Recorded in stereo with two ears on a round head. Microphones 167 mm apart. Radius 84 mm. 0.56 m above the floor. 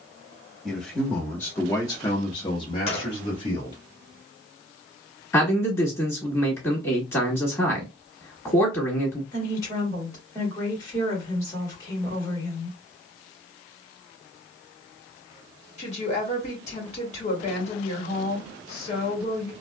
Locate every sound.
0.7 s a man speaking: 5° left (ahead or behind), 0.9 m; by 3.8 s 25° left (ahead or behind), 1.3 m
2.9 s a gunshot: 35° left (ahead or behind), 0.8 m
5.3 s a man speaking: 15° left (ahead or behind), 1.3 m
9.3 s a woman speaking: 15° left (ahead or behind), 1.6 m
15.8 s a woman speaking: 35° left (ahead or behind), 1.4 m